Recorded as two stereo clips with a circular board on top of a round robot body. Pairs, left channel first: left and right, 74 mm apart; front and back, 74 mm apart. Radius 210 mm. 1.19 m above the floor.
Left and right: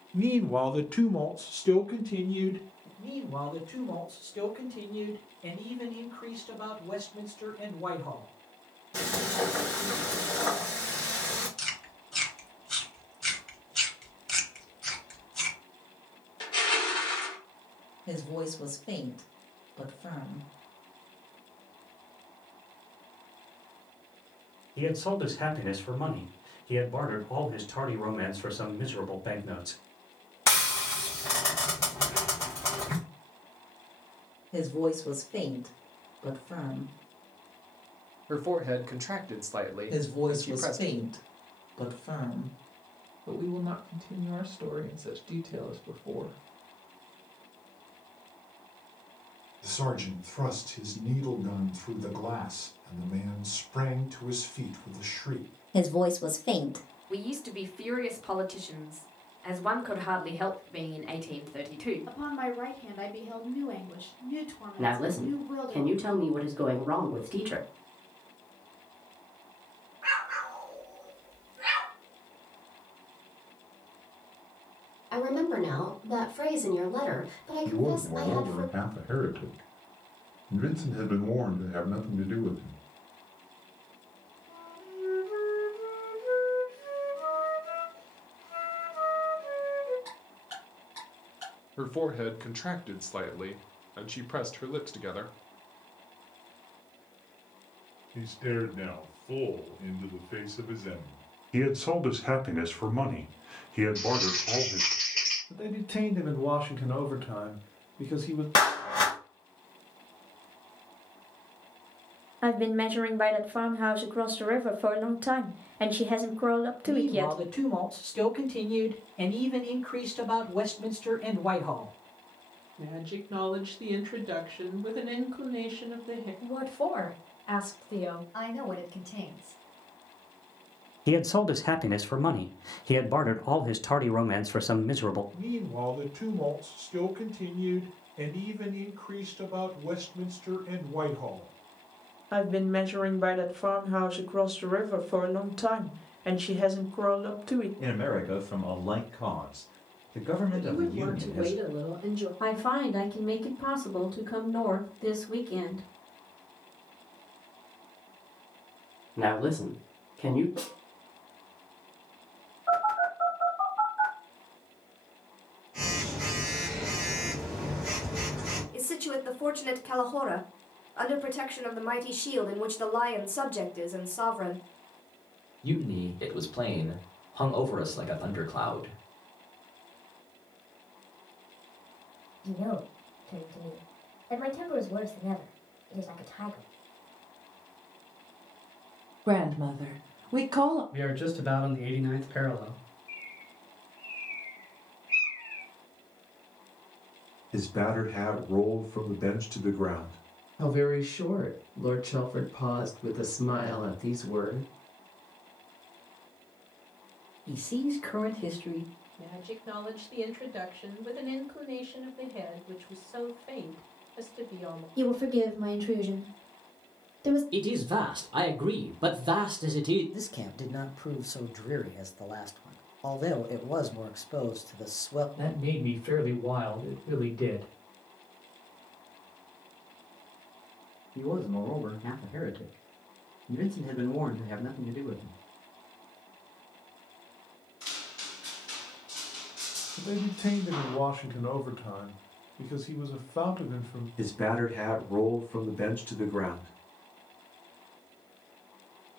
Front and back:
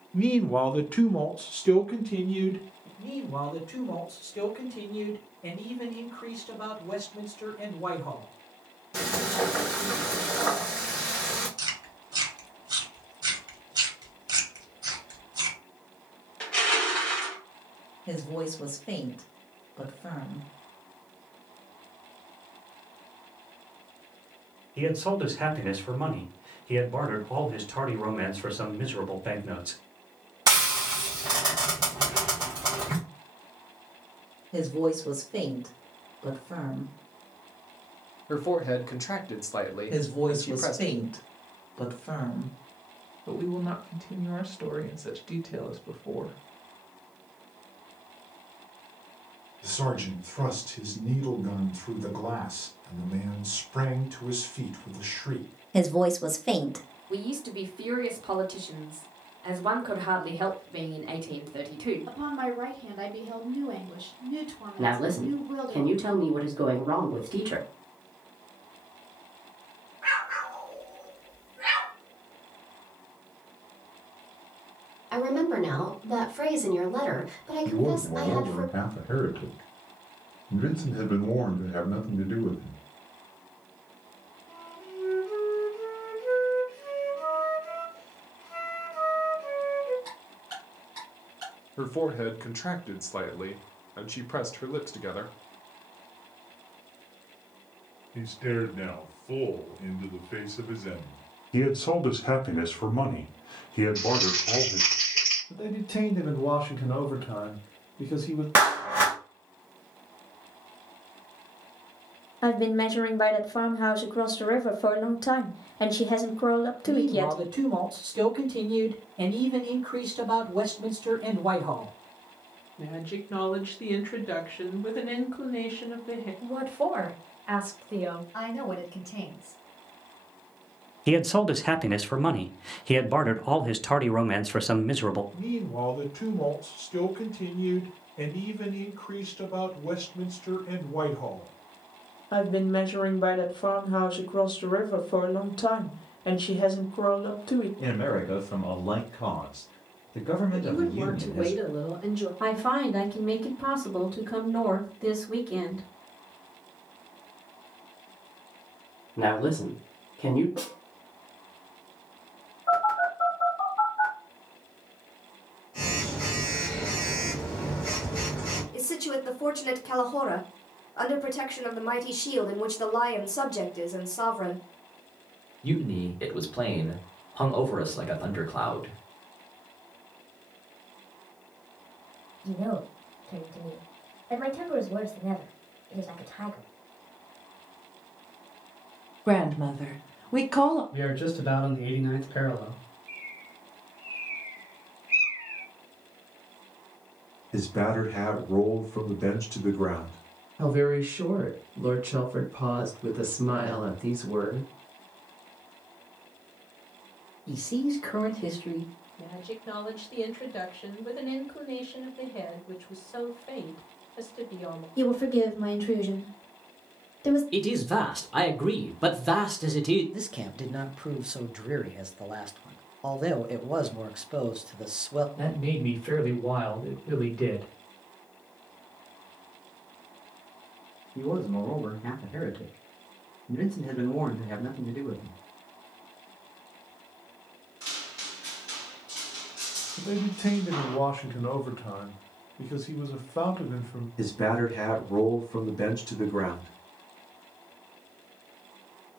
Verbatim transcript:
Meanwhile, the tumults still continued. Meanwhile, the tumults still continued and even increased about Westminster and Whitehall. His voice was faint, but firm. He had sold his happiness for money. He had bartered all his tardy romance for some miserable banknotes. His voice was faint, but firm. Her forehead contracted slightly. His voice was faint, but firm. But we will not continue our story in such detail as before. The sergeant thrust his needle gun through the glass, and the man sprang to his feet with a shriek. His voice was faint. We used to be furious politicians, as one could hardly help being in eighteen thirty-two. Upon my right hand I beheld new anguish, new torments, now listen, new wilderness. Can you tell me what is going wrong with teacher? I remember now that phrase in your letter, but I confess I had for... half a heretic, and Vincent had been warned to have nothing to do with him. Her forehead contracted slightly, and she pressed her lips together. He stared now full into the face of his enemy. He had sold his happiness for money. He had bartered all his... But they detained him in Washington overtime because he was... I've been measuring by that farmhouse across the river for a long time, and she hasn't crawled up to it yet. Meanwhile, the tumults still continued and even increased about Westminster and Whitehall. Madge acknowledged the introduction with an inclination of the head. What for? Asked Theo. I know what it contains. He had sold his happiness for money. He had bartered all his tardy romance for some miserable... Meanwhile, the tumults still continued and even increased about Westminster and Whitehall. I've been measuring by that farmhouse across the river for a long time, and she hasn't crawled up to it. In America, from a like cause, the government of the Union has... You would want to wait a little and join. I find I can make it possible to come north this weekend. Now listen, can you... Is situate the fortunate Kalahora, under protection of the mighty shield in which the lion subject is and sovereign. Mutiny, it was plain, hung over us like a thundercloud. You know, turning to me, that my temper is worse than ever. It is like a tiger. Grandmother, we call up... We are just about on the eighty-ninth parallel. His battered hat rolled from the bench to the ground. How very short. Lord Chelford paused with a smile at these words. He sees current history. Madge acknowledged the introduction with an inclination of the head which was so faint as to be almost... You will forgive my intrusion. There was... It is vast, I agree, but vast as it is... This camp did not prove so dreary as the last one, although it was more exposed to the swell... That made me fairly wild, it really did. He was, moreover, half a heretic, and Vincent had been warned to have nothing to do with him. But they detained him in Washington overtime because he was a fount of information. His battered hat rolled from the bench to the ground.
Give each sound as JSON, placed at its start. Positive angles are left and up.
{"t": 0.1, "sound": "a man speaking", "azimuth_deg": -70, "distance_m": 0.7}
{"t": 3.0, "sound": "a man speaking", "azimuth_deg": 50, "distance_m": 1.2}
{"t": 8.9, "sound": "frying", "azimuth_deg": 50, "distance_m": 1.6}
{"t": 11.6, "sound": "chewing", "azimuth_deg": 175, "distance_m": 1.1}
{"t": 16.4, "sound": "crushing", "azimuth_deg": 75, "distance_m": 0.8}
{"t": 18.1, "sound": "a woman speaking", "azimuth_deg": 70, "distance_m": 0.7}
{"t": 24.8, "sound": "a man speaking", "azimuth_deg": 105, "distance_m": 1.4}
{"t": 30.5, "sound": "frying", "azimuth_deg": 145, "distance_m": 0.8}
{"t": 34.5, "sound": "a woman speaking", "azimuth_deg": 145, "distance_m": 0.9}
{"t": 38.3, "sound": "a man speaking", "azimuth_deg": -40, "distance_m": 0.5}
{"t": 39.9, "sound": "a woman speaking", "azimuth_deg": 70, "distance_m": 0.9}
{"t": 43.3, "sound": "a woman speaking", "azimuth_deg": -95, "distance_m": 0.8}
{"t": 49.6, "sound": "a man speaking", "azimuth_deg": 115, "distance_m": 1.5}
{"t": 55.7, "sound": "a woman speaking", "azimuth_deg": 85, "distance_m": 0.6}
{"t": 57.1, "sound": "a woman speaking", "azimuth_deg": -175, "distance_m": 0.7}
{"t": 62.1, "sound": "a woman speaking", "azimuth_deg": 160, "distance_m": 0.7}
{"t": 64.8, "sound": "a woman speaking", "azimuth_deg": -155, "distance_m": 0.6}
{"t": 70.0, "sound": "an explosion", "azimuth_deg": -120, "distance_m": 0.9}
{"t": 75.1, "sound": "a woman speaking", "azimuth_deg": 100, "distance_m": 1.3}
{"t": 77.7, "sound": "a man speaking", "azimuth_deg": 0, "distance_m": 0.9}
{"t": 84.5, "sound": "a flute", "azimuth_deg": 80, "distance_m": 0.7}
{"t": 90.0, "sound": "ticking", "azimuth_deg": -145, "distance_m": 1.4}
{"t": 91.8, "sound": "a man speaking", "azimuth_deg": 25, "distance_m": 0.7}
{"t": 98.1, "sound": "a man speaking", "azimuth_deg": 60, "distance_m": 1.4}
{"t": 101.5, "sound": "a man speaking", "azimuth_deg": -10, "distance_m": 0.7}
{"t": 104.0, "sound": "crumpling", "azimuth_deg": 20, "distance_m": 1.2}
{"t": 105.5, "sound": "a man speaking", "azimuth_deg": 25, "distance_m": 0.7}
{"t": 108.5, "sound": "a clap", "azimuth_deg": 120, "distance_m": 0.7}
{"t": 112.4, "sound": "a woman speaking", "azimuth_deg": -20, "distance_m": 0.7}
{"t": 116.8, "sound": "a man speaking", "azimuth_deg": 170, "distance_m": 1.0}
{"t": 122.8, "sound": "a woman speaking", "azimuth_deg": -65, "distance_m": 0.5}
{"t": 126.4, "sound": "a woman speaking", "azimuth_deg": 110, "distance_m": 0.7}
{"t": 128.3, "sound": "a woman speaking", "azimuth_deg": 45, "distance_m": 1.4}
{"t": 131.1, "sound": "a man speaking", "azimuth_deg": 85, "distance_m": 0.5}
{"t": 135.3, "sound": "a man speaking", "azimuth_deg": -45, "distance_m": 0.9}
{"t": 142.3, "sound": "a woman speaking", "azimuth_deg": -5, "distance_m": 0.5}
{"t": 147.8, "sound": "a man speaking", "azimuth_deg": 30, "distance_m": 0.6}
{"t": 150.5, "sound": "a woman speaking", "azimuth_deg": -95, "distance_m": 0.6}
{"t": 152.4, "sound": "a woman speaking", "azimuth_deg": 115, "distance_m": 1.0}
{"t": 159.2, "sound": "a woman speaking", "azimuth_deg": 20, "distance_m": 0.7}
{"t": 160.6, "sound": "a snare drum", "azimuth_deg": 105, "distance_m": 0.6}
{"t": 162.7, "sound": "a phone buzzing", "azimuth_deg": 0, "distance_m": 0.8}
{"t": 168.7, "sound": "a woman speaking", "azimuth_deg": 25, "distance_m": 0.8}
{"t": 175.6, "sound": "a man speaking", "azimuth_deg": 65, "distance_m": 1.2}
{"t": 182.4, "sound": "a woman speaking", "azimuth_deg": 115, "distance_m": 1.5}
{"t": 189.3, "sound": "a woman speaking", "azimuth_deg": -85, "distance_m": 0.6}
{"t": 190.9, "sound": "a man speaking", "azimuth_deg": 10, "distance_m": 0.9}
{"t": 193.1, "sound": "a bird", "azimuth_deg": 115, "distance_m": 1.6}
{"t": 197.5, "sound": "a man speaking", "azimuth_deg": 50, "distance_m": 1.4}
{"t": 200.6, "sound": "a woman speaking", "azimuth_deg": 120, "distance_m": 1.5}
{"t": 207.5, "sound": "a man speaking", "azimuth_deg": 25, "distance_m": 1.0}
{"t": 209.2, "sound": "a woman speaking", "azimuth_deg": -50, "distance_m": 1.1}
{"t": 215.0, "sound": "a woman speaking", "azimuth_deg": -50, "distance_m": 1.0}
{"t": 217.5, "sound": "a man speaking", "azimuth_deg": -90, "distance_m": 0.6}
{"t": 220.1, "sound": "a man speaking", "azimuth_deg": 105, "distance_m": 0.6}
{"t": 225.4, "sound": "a man speaking", "azimuth_deg": 80, "distance_m": 1.2}
{"t": 231.2, "sound": "a man speaking", "azimuth_deg": 80, "distance_m": 0.7}
{"t": 237.8, "sound": "footsteps", "azimuth_deg": 130, "distance_m": 1.6}
{"t": 240.0, "sound": "a man speaking", "azimuth_deg": 50, "distance_m": 0.5}
{"t": 244.2, "sound": "a man speaking", "azimuth_deg": 25, "distance_m": 1.1}